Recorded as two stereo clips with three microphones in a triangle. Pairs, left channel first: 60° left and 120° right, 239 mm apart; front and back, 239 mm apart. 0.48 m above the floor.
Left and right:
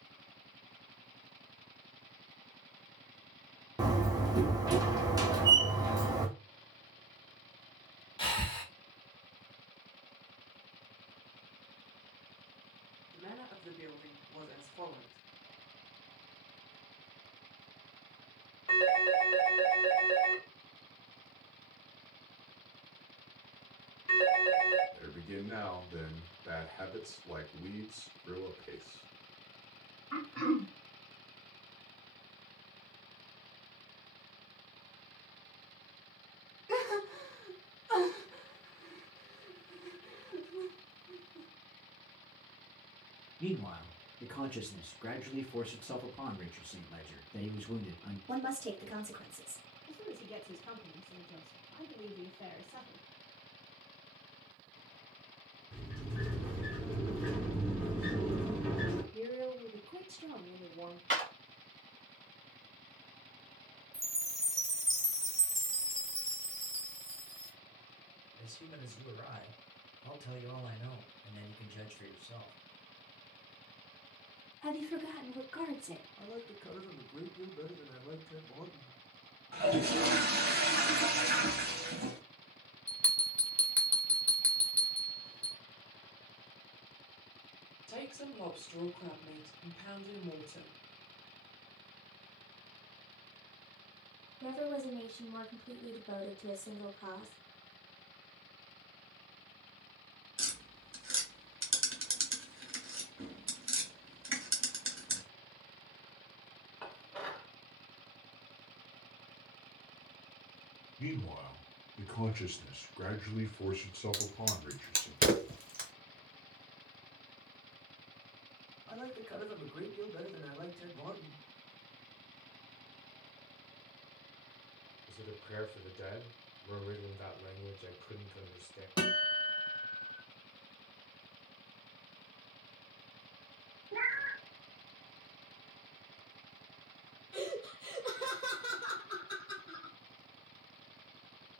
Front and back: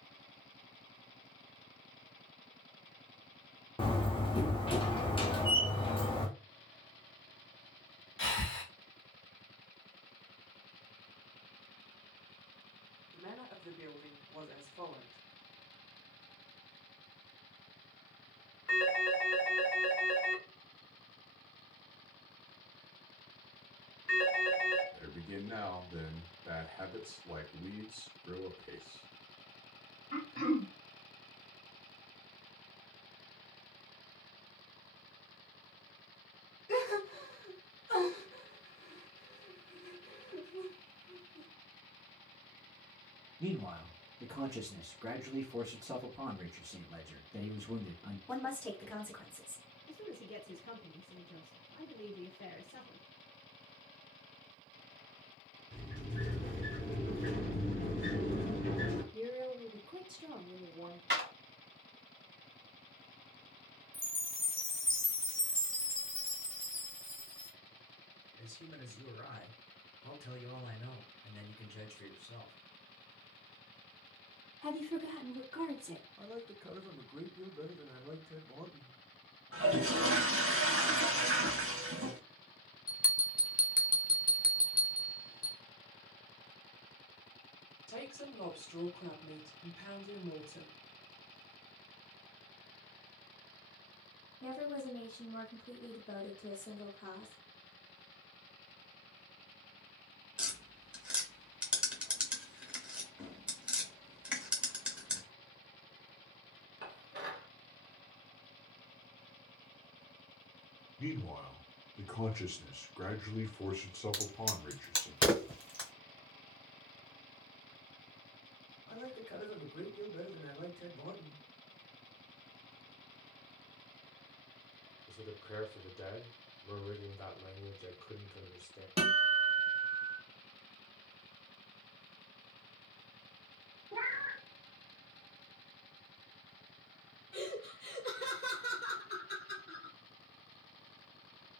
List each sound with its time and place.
3.8 s a door slam: 55° right, 0.6 m
8.2 s breathing: 5° right, 0.8 m
13.1 s a woman speaking: 155° right, 1.2 m
18.7 s a phone ringing: 5° right, 1.4 m
24.9 s a man speaking: 175° right, 1.2 m
30.1 s throat clearing: 145° left, 1.6 m
36.7 s a gasp: 30° right, 1.2 m
43.4 s a man speaking: 130° left, 0.7 m
48.3 s a woman speaking: 80° right, 1.3 m
49.9 s a woman speaking: 10° right, 2.0 m
55.7 s a sliding door: 40° right, 1.9 m
59.1 s a woman speaking: 145° right, 0.8 m
61.1 s a clap: 145° right, 1.0 m
63.9 s a chime: 45° right, 0.8 m
68.4 s a man speaking: 5° left, 1.9 m
74.6 s a woman speaking: 155° left, 1.3 m
76.2 s a man speaking: 120° left, 0.7 m
79.5 s a toilet flushing: 160° right, 0.6 m
82.9 s a bell: 20° right, 0.9 m
87.9 s a woman speaking: 5° left, 1.9 m
94.4 s a woman speaking: 15° left, 1.2 m
100.4 s tapping: 95° right, 0.8 m
106.8 s dishes clattering: 145° left, 0.9 m
111.0 s a man speaking: 75° left, 0.9 m
114.1 s a crack: 65° right, 0.8 m
118.9 s a man speaking: 35° right, 1.9 m
125.1 s a man speaking: 70° left, 0.9 m
129.0 s a guitar: 125° left, 0.8 m
133.9 s a cat meowing: 110° right, 0.6 m
137.3 s laughter: 5° right, 1.7 m